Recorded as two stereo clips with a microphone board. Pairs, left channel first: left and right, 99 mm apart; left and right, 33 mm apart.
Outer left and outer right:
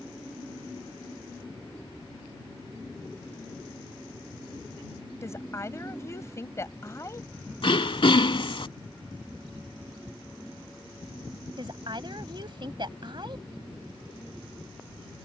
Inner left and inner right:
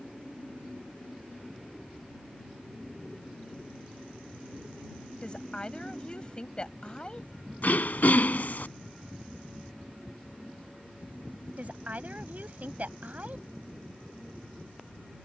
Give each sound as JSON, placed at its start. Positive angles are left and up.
{"t": 5.2, "sound": "a woman speaking", "side_deg": 30}
{"t": 7.6, "sound": "throat clearing", "side_deg": 60}
{"t": 11.6, "sound": "a woman speaking", "side_deg": -55}